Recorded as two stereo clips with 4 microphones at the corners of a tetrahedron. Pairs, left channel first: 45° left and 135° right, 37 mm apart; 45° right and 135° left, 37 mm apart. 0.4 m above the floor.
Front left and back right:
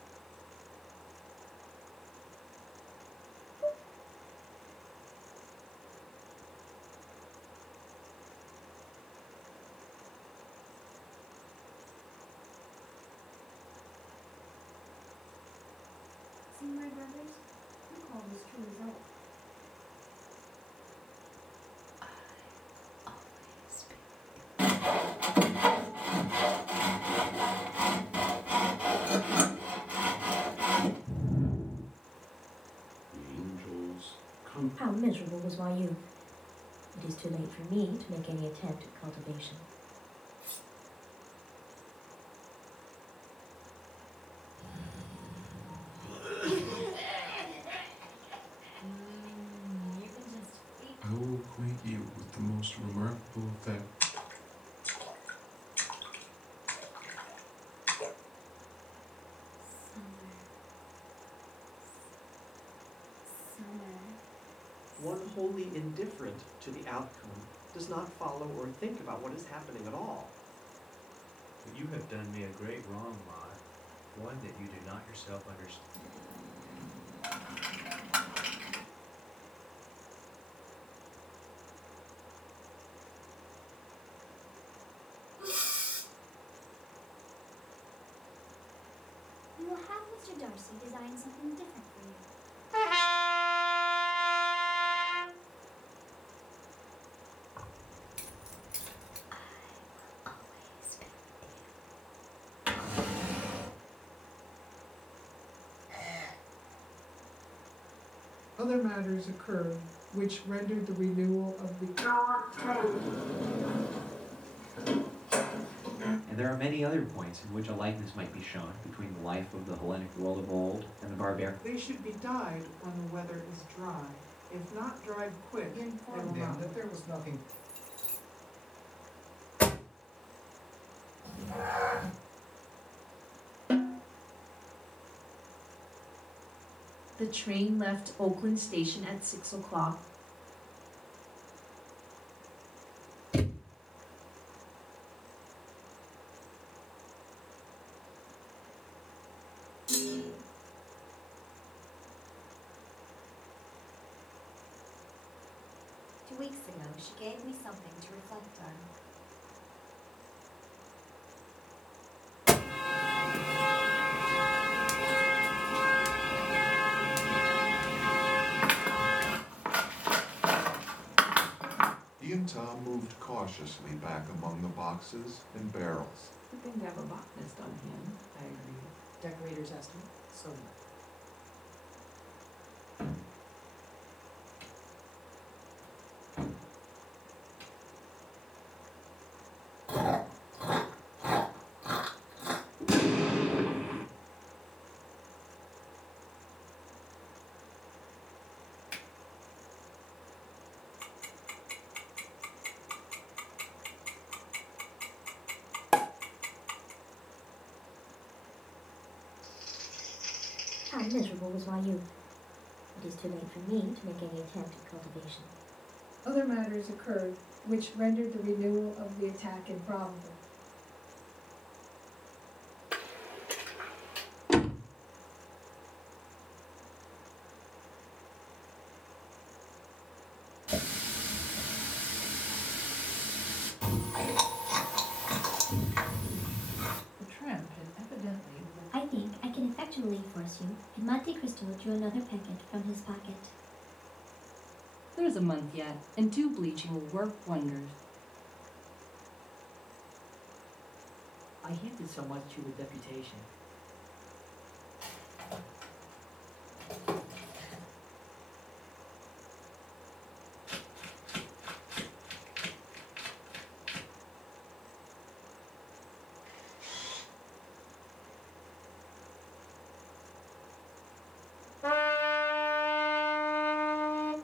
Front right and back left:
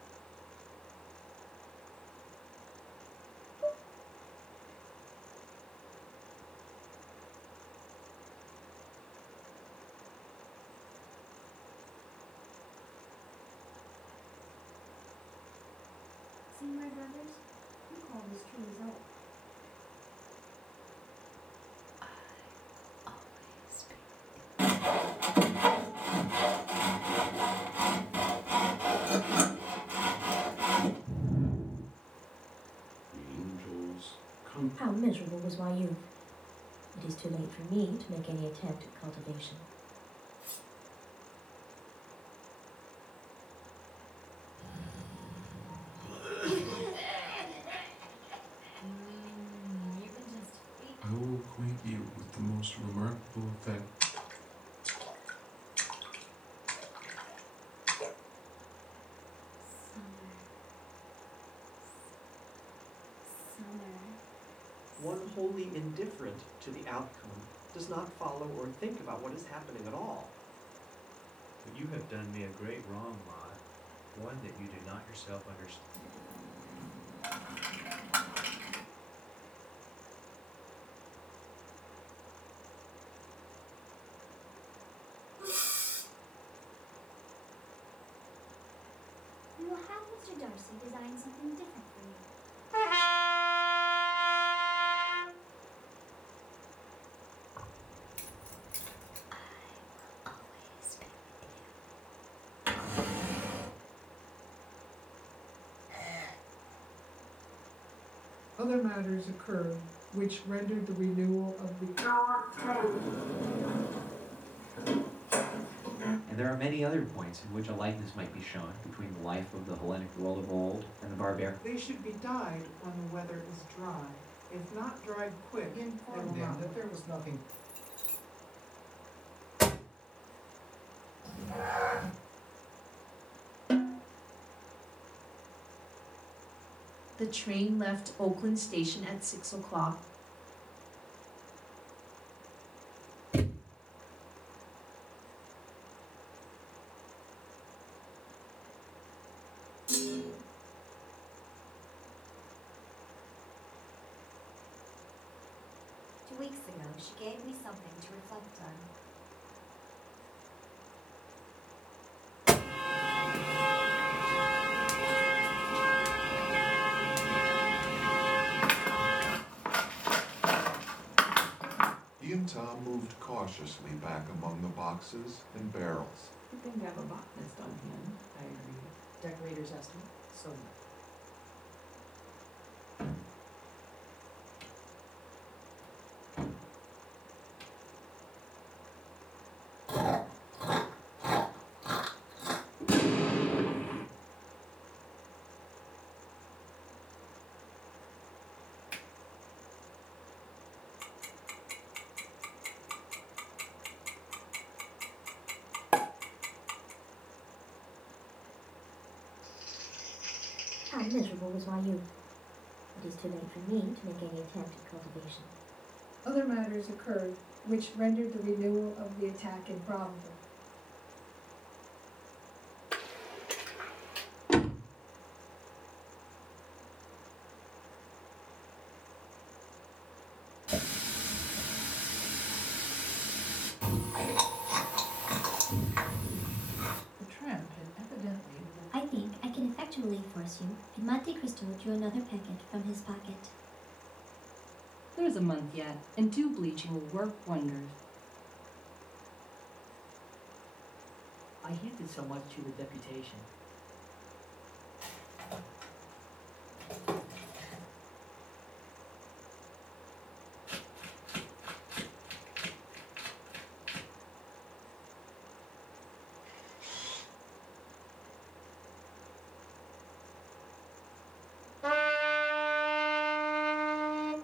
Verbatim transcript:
See, my brothers, you call this tree oak. I always be. The angels come. How miserable was my youth. It is too late for me to make any attempt at cultivation. I will acquaint you with the most remarkable effect. Summer. Summer. One wholly indifferent to the outcome does not follow or think about what is happening at all. But you have done me a great wrong, Maud, one that you do not yourself understand. We will have Mister Darcy design something different for you. I will always be with you. Other matters occurred which rendered the renewal of the And there are many other points in which a likeness might be shown between the life of the Hellenic world of old and the barbarian. They should be dyed when the weather is dry. If not dried quick, inform them that there was nothing. The train left Oakland Station at six o'clock. Two weeks ago, she gave me something to reflect on. He and Tom moved cautiously back among the boxes and barrels. Good thing to have a botanist on hand. I agree. Decorator's estimate, so how miserable was my youth. It is too late for me to make any attempt at cultivation. Other matters occurred which rendered the renewal of the attack improbable. Force you, and Monte Cristo drew another packet from his pocket. There is a month yet, and two bleaching will work wonders. I hinted so much to the deputation.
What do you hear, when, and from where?
3.6 s dishes clattering: 30° left, 0.7 m
16.5 s a woman speaking: 170° right, 2.0 m
22.0 s whispering: 175° left, 1.1 m
24.6 s sawing: 175° left, 1.0 m
31.1 s a whoosh: 40° left, 0.6 m
33.1 s a man speaking: 105° right, 1.3 m
34.8 s a woman speaking: 125° right, 1.5 m
40.4 s cutlery clinking: 175° left, 1.4 m
44.6 s a cough: 165° left, 1.4 m
51.0 s a man speaking: 170° right, 1.8 m
54.0 s a splash: 15° left, 0.8 m
59.6 s whispering: 175° right, 1.6 m
65.0 s a man speaking: 100° left, 0.8 m
71.6 s a man speaking: 35° left, 0.9 m
75.9 s a dropped coin: 165° left, 0.9 m
85.4 s breathing: 170° left, 0.9 m
89.6 s a woman speaking: 145° left, 1.1 m
92.7 s a trumpet: 30° right, 0.5 m
97.6 s keys jangling: 70° right, 0.9 m
99.3 s whispering: 55° left, 0.8 m
102.7 s a drawer: 170° left, 0.9 m
105.9 s a squeak: 145° left, 1.4 m
108.6 s a woman speaking: 160° left, 1.3 m
112.0 s a sliding door: 20° right, 0.5 m
116.3 s a man speaking: 125° right, 0.8 m
121.6 s a woman speaking: 85° right, 1.2 m
125.7 s a man speaking: 150° left, 1.9 m
127.5 s keys jangling: 105° left, 0.6 m
129.6 s an alarm: 55° left, 0.7 m
131.2 s a cat meowing: 170° right, 1.3 m
133.7 s a snare drum: 145° right, 0.8 m
137.2 s a woman speaking: 130° right, 0.9 m
143.3 s a thud: 150° left, 1.4 m
149.9 s a clunk: 145° left, 1.3 m
156.3 s a woman speaking: 100° left, 1.1 m
162.5 s an alarm: 150° left, 0.6 m
168.6 s scissors: 95° right, 0.5 m
172.2 s a man speaking: 95° left, 0.8 m
176.5 s a woman speaking: 140° left, 1.1 m
179.2 s a man speaking: 30° right, 0.9 m
183.0 s a cupboard door: 120° right, 1.1 m
189.9 s chewing: 150° right, 1.2 m
192.8 s an explosion: 65° right, 1.1 m
198.9 s a finger snap: 170° left, 1.9 m
201.0 s ticking: 70° left, 0.8 m
205.9 s a pop: 140° left, 0.6 m
209.4 s crumpling: 125° left, 1.4 m
210.9 s a woman speaking: 135° left, 0.9 m
216.2 s a woman speaking: 165° right, 1.7 m
222.9 s footsteps: 90° right, 0.5 m; by 224.3 s 175° right, 1.6 m
224.5 s a door slam: 20° right, 0.7 m
230.7 s a running tap: 175° right, 1.3 m
233.8 s chewing: 130° left, 1.7 m
237.2 s a woman speaking: 65° left, 1.2 m
238.9 s a woman speaking: 60° left, 0.9 m
245.2 s a woman speaking: 60° right, 0.7 m
251.6 s a man speaking: 65° right, 0.9 m
255.0 s a rattle: straight behind, 1.4 m
260.7 s crumpling: 165° left, 1.8 m
266.4 s a camera shutter: straight behind, 1.9 m
271.8 s a trumpet: 35° left, 0.5 m